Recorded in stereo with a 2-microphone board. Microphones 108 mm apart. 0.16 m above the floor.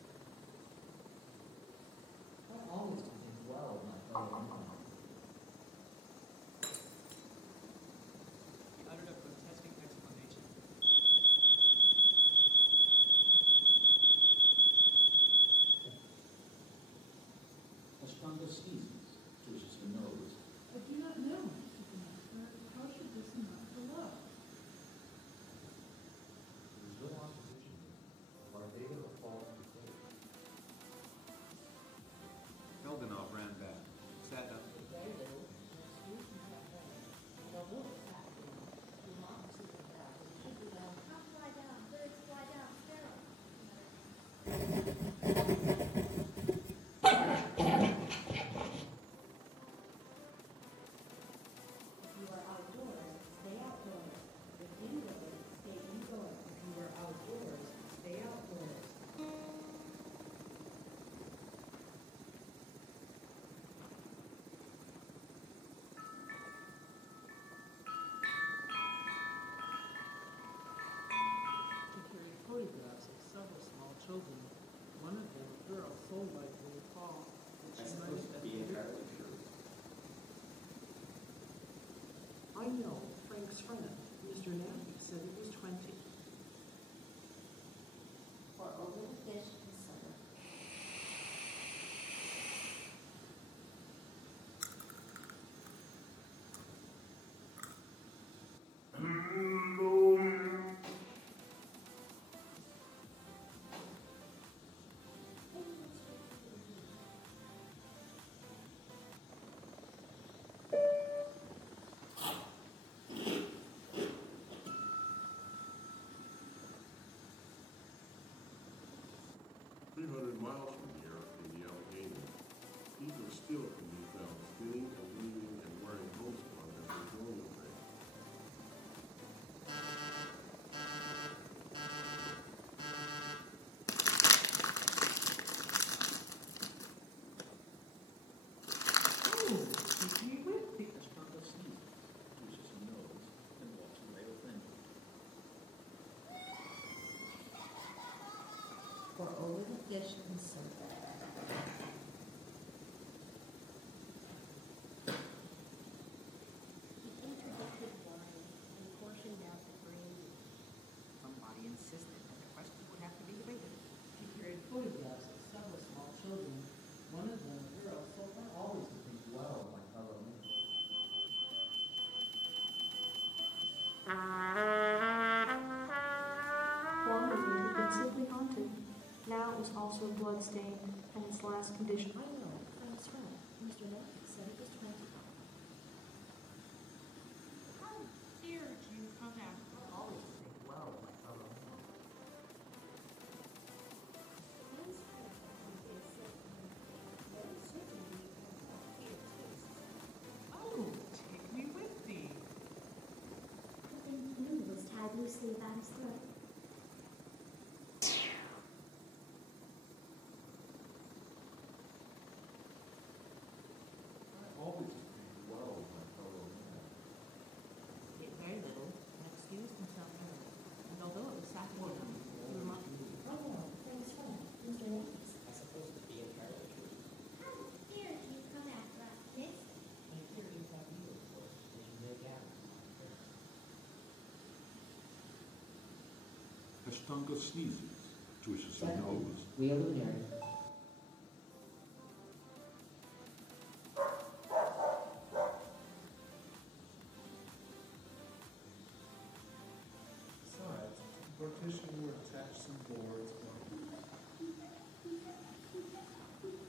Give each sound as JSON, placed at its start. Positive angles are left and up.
{"t": 2.5, "sound": "a man speaking", "side_deg": -60, "distance_m": 3.0}
{"t": 4.2, "sound": "tapping", "side_deg": 40, "distance_m": 1.5}
{"t": 6.6, "sound": "breaking glass", "side_deg": -20, "distance_m": 1.1}
{"t": 8.8, "sound": "a man speaking", "side_deg": 0, "distance_m": 1.1}
{"t": 10.8, "sound": "an alarm", "side_deg": 15, "distance_m": 0.8}
{"t": 15.8, "sound": "breathing", "side_deg": 25, "distance_m": 1.3}
{"t": 18.0, "sound": "a man speaking", "side_deg": -20, "distance_m": 4.5}
{"t": 20.7, "sound": "a woman speaking", "side_deg": -45, "distance_m": 1.5}
{"t": 26.7, "sound": "a man speaking", "side_deg": -30, "distance_m": 5.5}
{"t": 32.8, "sound": "a man speaking", "side_deg": 15, "distance_m": 1.1}
{"t": 34.7, "sound": "a woman speaking", "side_deg": 5, "distance_m": 5.5}
{"t": 41.1, "sound": "a woman speaking", "side_deg": -15, "distance_m": 2.5}
{"t": 44.5, "sound": "writing", "side_deg": -25, "distance_m": 0.6}
{"t": 47.0, "sound": "a dog barking", "side_deg": -5, "distance_m": 1.4}
{"t": 52.0, "sound": "a woman speaking", "side_deg": -25, "distance_m": 6.0}
{"t": 56.5, "sound": "a woman speaking", "side_deg": -5, "distance_m": 3.5}
{"t": 59.2, "sound": "a guitar", "side_deg": 0, "distance_m": 1.8}
{"t": 66.0, "sound": "a bell", "side_deg": 20, "distance_m": 3.5}
{"t": 71.9, "sound": "a woman speaking", "side_deg": -35, "distance_m": 1.2}
{"t": 77.8, "sound": "a man speaking", "side_deg": -5, "distance_m": 2.5}
{"t": 82.5, "sound": "a woman speaking", "side_deg": 15, "distance_m": 1.6}
{"t": 88.6, "sound": "a woman speaking", "side_deg": -15, "distance_m": 4.5}
{"t": 90.3, "sound": "a hiss", "side_deg": -10, "distance_m": 2.0}
{"t": 94.6, "sound": "chewing", "side_deg": -25, "distance_m": 0.7}
{"t": 98.9, "sound": "singing", "side_deg": -25, "distance_m": 4.0}
{"t": 100.8, "sound": "a gunshot", "side_deg": -5, "distance_m": 6.0}
{"t": 105.5, "sound": "a woman speaking", "side_deg": 10, "distance_m": 5.5}
{"t": 110.7, "sound": "a piano", "side_deg": 15, "distance_m": 0.6}
{"t": 112.1, "sound": "chewing", "side_deg": -45, "distance_m": 2.5}
{"t": 114.7, "sound": "a guitar", "side_deg": -50, "distance_m": 1.8}
{"t": 120.0, "sound": "a man speaking", "side_deg": 0, "distance_m": 1.7}
{"t": 126.9, "sound": "a thud", "side_deg": -15, "distance_m": 5.5}
{"t": 129.7, "sound": "an alarm clock", "side_deg": -50, "distance_m": 1.7}
{"t": 133.9, "sound": "crumpling", "side_deg": 30, "distance_m": 0.5}
{"t": 139.2, "sound": "a woman speaking", "side_deg": -25, "distance_m": 1.3}
{"t": 140.9, "sound": "a man speaking", "side_deg": -10, "distance_m": 1.8}
{"t": 146.2, "sound": "crying", "side_deg": 30, "distance_m": 1.6}
{"t": 149.2, "sound": "a woman speaking", "side_deg": -45, "distance_m": 1.8}
{"t": 150.8, "sound": "a microwave", "side_deg": 15, "distance_m": 3.5}
{"t": 157.0, "sound": "a woman speaking", "side_deg": -20, "distance_m": 1.5}
{"t": 161.2, "sound": "a man speaking", "side_deg": -5, "distance_m": 1.1}
{"t": 164.2, "sound": "a woman speaking", "side_deg": 15, "distance_m": 2.5}
{"t": 168.3, "sound": "a man speaking", "side_deg": 0, "distance_m": 3.5}
{"t": 170.4, "sound": "an alarm", "side_deg": 5, "distance_m": 3.5}
{"t": 174.1, "sound": "a trumpet", "side_deg": -5, "distance_m": 0.6}
{"t": 177.1, "sound": "a woman speaking", "side_deg": 15, "distance_m": 1.4}
{"t": 182.2, "sound": "a woman speaking", "side_deg": -45, "distance_m": 1.9}
{"t": 187.7, "sound": "a woman speaking", "side_deg": 0, "distance_m": 1.4}
{"t": 189.7, "sound": "a man speaking", "side_deg": 20, "distance_m": 1.6}
{"t": 194.6, "sound": "a woman speaking", "side_deg": -65, "distance_m": 2.5}
{"t": 200.5, "sound": "a woman speaking", "side_deg": -5, "distance_m": 1.4}
{"t": 203.9, "sound": "a woman speaking", "side_deg": -30, "distance_m": 1.9}
{"t": 208.0, "sound": "a whoosh", "side_deg": 30, "distance_m": 0.9}
{"t": 214.3, "sound": "a man speaking", "side_deg": -20, "distance_m": 3.0}
{"t": 218.2, "sound": "a woman speaking", "side_deg": -25, "distance_m": 1.4}
{"t": 221.8, "sound": "a man speaking", "side_deg": -20, "distance_m": 1.8}
{"t": 223.2, "sound": "a woman speaking", "side_deg": -60, "distance_m": 4.0}
{"t": 225.4, "sound": "a man speaking", "side_deg": 0, "distance_m": 3.5}
{"t": 227.3, "sound": "a woman speaking", "side_deg": -20, "distance_m": 3.5}
{"t": 230.1, "sound": "a man speaking", "side_deg": -60, "distance_m": 4.0}
{"t": 236.8, "sound": "a man speaking", "side_deg": 20, "distance_m": 1.0}
{"t": 238.8, "sound": "a man speaking", "side_deg": -20, "distance_m": 4.0}
{"t": 240.3, "sound": "a ringtone", "side_deg": -5, "distance_m": 2.0}
{"t": 244.0, "sound": "a dog barking", "side_deg": -40, "distance_m": 2.5}
{"t": 250.4, "sound": "a man speaking", "side_deg": -25, "distance_m": 3.0}
{"t": 253.7, "sound": "laughter", "side_deg": 15, "distance_m": 1.6}